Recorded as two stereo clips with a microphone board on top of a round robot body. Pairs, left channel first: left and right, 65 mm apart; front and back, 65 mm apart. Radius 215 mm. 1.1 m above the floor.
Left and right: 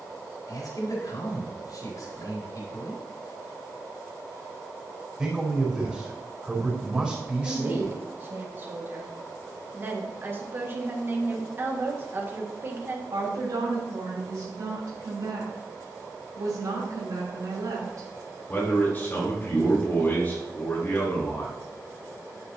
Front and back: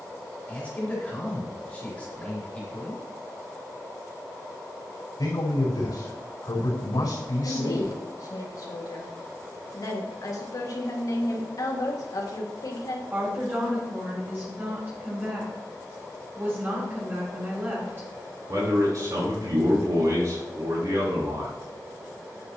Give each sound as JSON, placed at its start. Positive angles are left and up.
{"t": 0.5, "sound": "a man speaking", "azimuth_deg": 70, "distance_m": 3.5}
{"t": 5.2, "sound": "a man speaking", "azimuth_deg": -15, "distance_m": 4.0}
{"t": 7.4, "sound": "a woman speaking", "azimuth_deg": -30, "distance_m": 2.0}
{"t": 13.1, "sound": "a woman speaking", "azimuth_deg": -125, "distance_m": 4.0}
{"t": 18.5, "sound": "a man speaking", "azimuth_deg": 150, "distance_m": 4.0}